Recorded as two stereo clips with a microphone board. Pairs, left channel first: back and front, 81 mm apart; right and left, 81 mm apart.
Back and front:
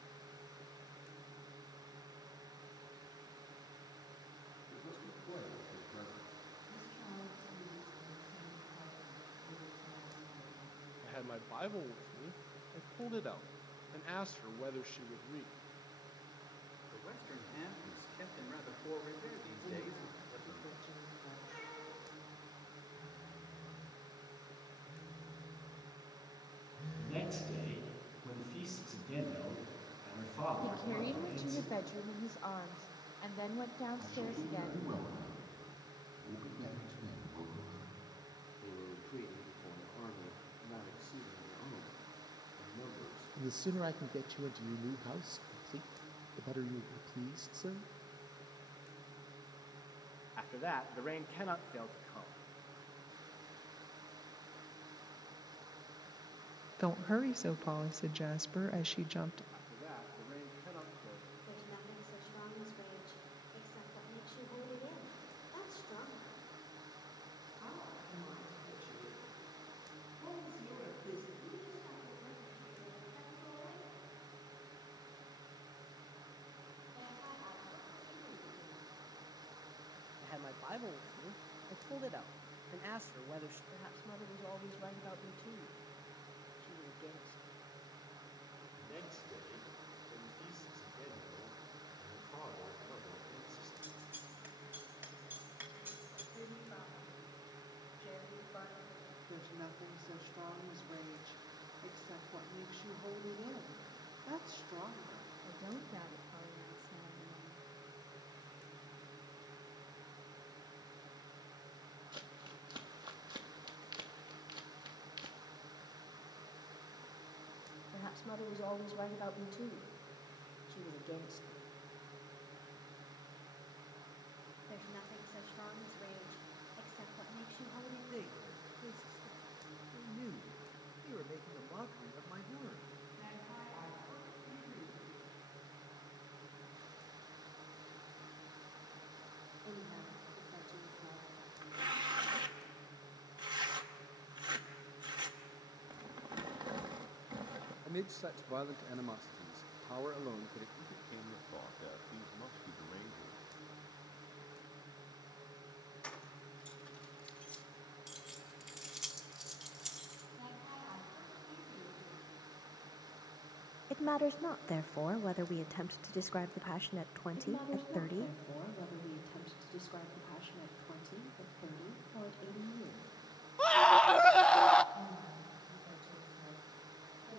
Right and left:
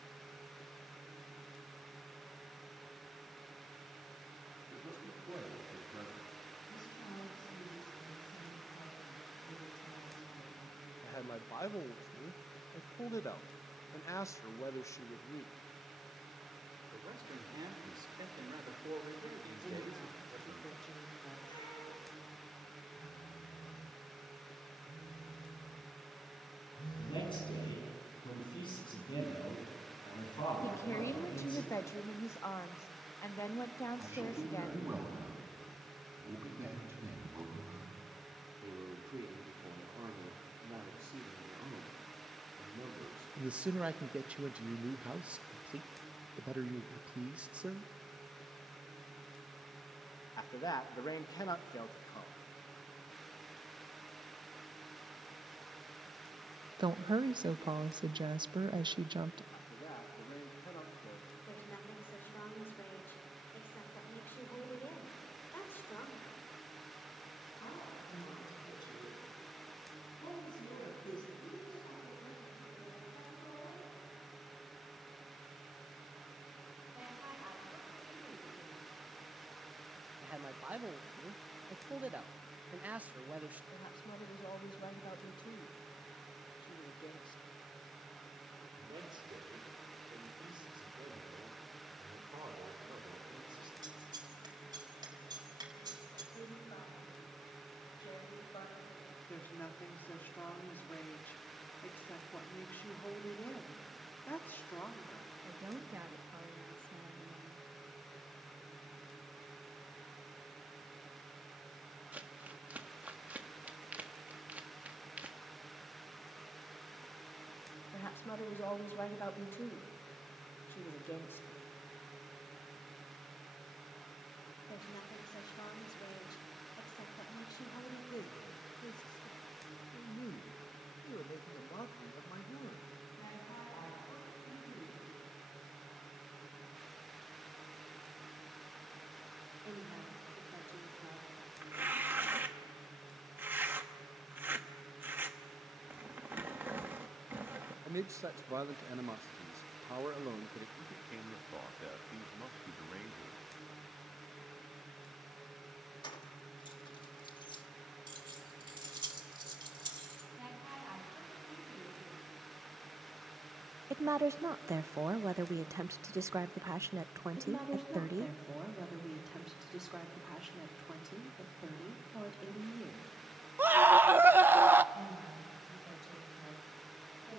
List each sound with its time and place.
4.7 s a man speaking: 145° left, 5 m
6.7 s a woman speaking: 120° right, 6 m
11.0 s a man speaking: 110° right, 0.7 m
16.9 s a man speaking: 115° left, 3 m
19.6 s a woman speaking: 175° right, 2.5 m
21.5 s a cat meowing: 100° right, 6.5 m
23.0 s a phone buzzing: 100° right, 1.8 m
27.0 s a man speaking: 95° right, 8 m
30.6 s a woman speaking: 145° right, 1.2 m
34.0 s a man speaking: 25° left, 8 m
38.6 s a man speaking: 140° left, 2.5 m
43.4 s a man speaking: 15° left, 0.6 m
50.4 s a man speaking: 115° right, 1.1 m
56.8 s a woman speaking: 80° left, 0.6 m
59.5 s a man speaking: 75° right, 1.6 m
61.5 s a woman speaking: 155° right, 3.5 m
67.6 s a woman speaking: 65° right, 8 m
71.4 s a woman speaking: 100° right, 8.5 m
76.9 s a woman speaking: 15° left, 4.5 m
80.2 s a man speaking: 35° left, 0.6 m
83.7 s a woman speaking: 105° right, 1.1 m
88.8 s a man speaking: 95° left, 4 m
93.8 s scissors: 65° left, 4.5 m
96.3 s a woman speaking: 115° right, 5.5 m
99.3 s a woman speaking: 25° right, 1.8 m
105.4 s a woman speaking: 30° left, 1.4 m
112.1 s crumpling: 20° left, 1.5 m
117.9 s a woman speaking: 150° right, 1.6 m
124.7 s a woman speaking: 115° right, 2 m
128.1 s a man speaking: 80° right, 1.2 m
133.2 s a woman speaking: 60° right, 7.5 m
139.7 s a woman speaking: 30° left, 2.5 m
141.6 s tearing paper: 25° left, 1.1 m
147.8 s a man speaking: 45° left, 0.6 m
150.8 s a man speaking: 170° left, 1.2 m
156.0 s keys jangling: 105° right, 1.2 m
158.1 s keys jangling: 85° left, 2.0 m
160.4 s a woman speaking: 5° left, 7 m
163.9 s a woman speaking: 130° left, 0.5 m
167.4 s a woman speaking: 175° left, 1.8 m
173.6 s a scream: 115° left, 0.6 m
174.9 s a woman speaking: straight ahead, 5.5 m